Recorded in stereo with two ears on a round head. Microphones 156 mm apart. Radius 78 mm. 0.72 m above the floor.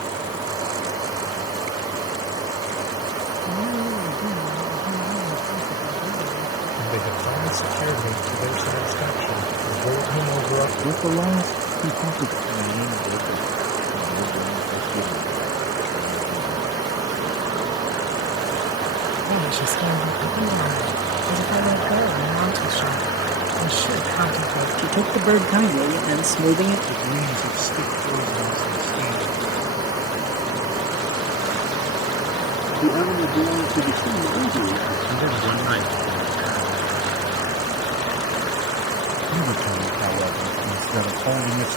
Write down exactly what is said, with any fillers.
And they had long secured him to their satisfaction, and rolled him over up with the last piece of clean bacon. Then she scanned her open eye, as if I were her in a mantle shop, and should contemplate. She took the bird kindly, and smoothing it with wings of stiff poisons and stings. The animal belonged to the king of India, and then one night. Never can, however, instead of holding its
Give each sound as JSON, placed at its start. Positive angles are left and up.
{"t": 3.5, "sound": "a man speaking", "side_deg": -40}
{"t": 6.8, "sound": "a man speaking", "side_deg": 40}
{"t": 10.8, "sound": "a man speaking", "side_deg": -15}
{"t": 12.5, "sound": "a man speaking", "side_deg": -70}
{"t": 19.2, "sound": "a woman speaking", "side_deg": -70}
{"t": 24.8, "sound": "a man speaking", "side_deg": -40}
{"t": 26.9, "sound": "a man speaking", "side_deg": -55}
{"t": 32.8, "sound": "a man speaking", "side_deg": 25}
{"t": 35.1, "sound": "a man speaking", "side_deg": -85}
{"t": 39.3, "sound": "a man speaking", "side_deg": -45}